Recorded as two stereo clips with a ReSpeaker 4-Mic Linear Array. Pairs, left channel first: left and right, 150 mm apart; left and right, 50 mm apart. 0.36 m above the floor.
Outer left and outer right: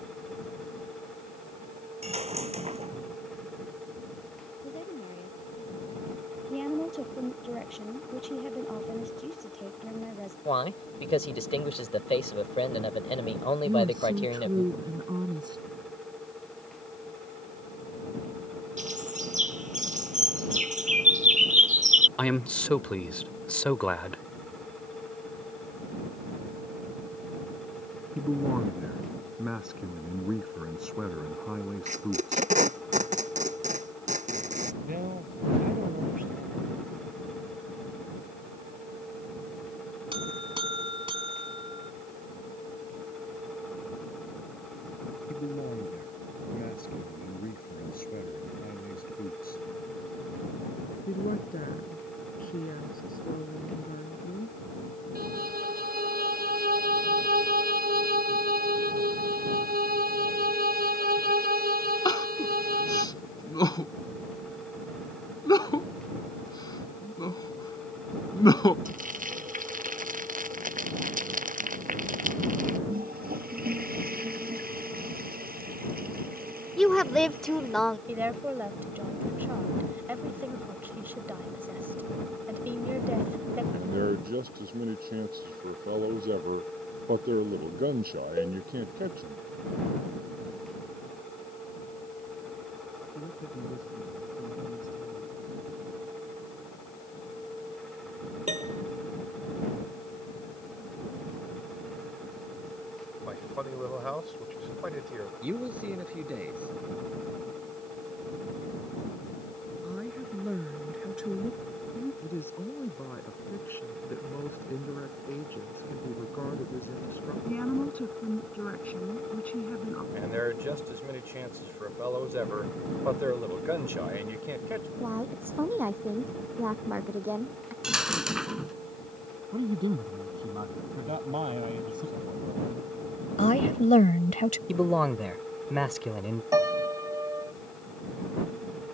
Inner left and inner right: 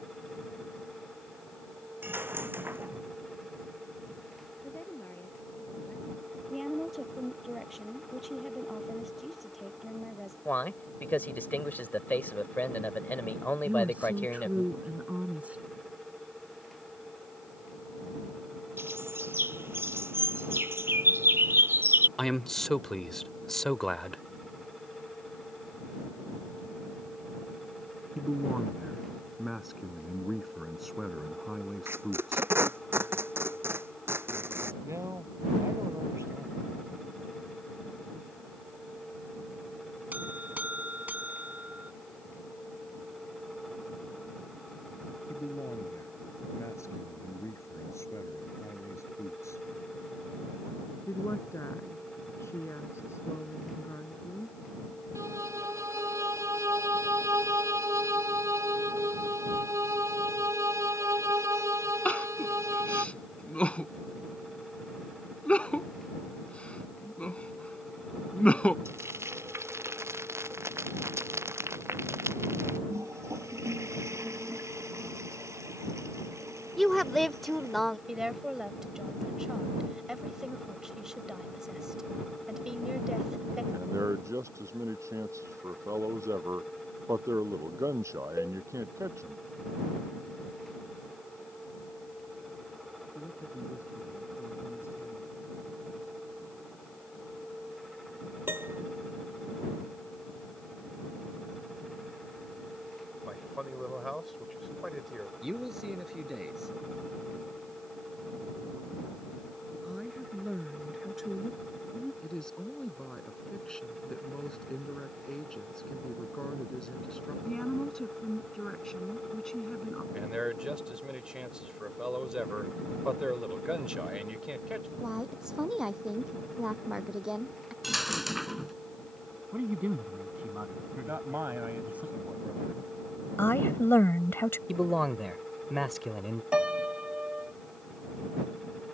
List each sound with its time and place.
2.0 s a dropped coin: 45° right (ahead or behind)
4.6 s a woman speaking: 40° left (ahead or behind)
6.5 s a woman speaking: centre (ahead or behind)
10.4 s a man speaking: 40° left (ahead or behind)
13.7 s a woman speaking: 30° right (ahead or behind)
18.8 s a bird: 55° right (ahead or behind)
22.2 s a man speaking: 10° left (ahead or behind)
28.1 s a man speaking: 5° right (ahead or behind)
31.9 s tape being pulled: 55° right (ahead or behind)
34.8 s a man speaking: 70° right (ahead or behind)
40.1 s a buzzer: 35° right (ahead or behind)
45.3 s a man speaking: 80° left
51.1 s a woman speaking: 70° left (ahead or behind)
55.1 s a violin: 80° right
62.0 s crying: 25° left (ahead or behind)
68.8 s frying: 65° right (ahead or behind)
72.9 s a toilet flushing: 80° right
76.8 s a woman speaking: 5° left (ahead or behind)
78.1 s a woman speaking: 10° right (ahead or behind)
83.7 s a man speaking: 85° right
88.4 s a cowbell: centre (ahead or behind)
93.2 s a man speaking: 65° left (ahead or behind)
98.5 s a piano: 50° right (ahead or behind)
103.2 s a man speaking: centre (ahead or behind)
105.4 s a man speaking: 10° right (ahead or behind)
109.8 s a woman speaking: 5° right (ahead or behind)
112.2 s a woman speaking: 15° left (ahead or behind)
117.5 s a woman speaking: 10° left (ahead or behind)
120.1 s a man speaking: 15° right (ahead or behind)
125.0 s a woman speaking: 15° right (ahead or behind)
127.8 s a dropped coin: 5° right (ahead or behind)
129.5 s a man speaking: 30° right (ahead or behind)
131.1 s a man speaking: 50° right (ahead or behind)
133.4 s a woman speaking: 55° left (ahead or behind)
134.7 s a man speaking: centre (ahead or behind)
136.5 s a piano: 25° right (ahead or behind)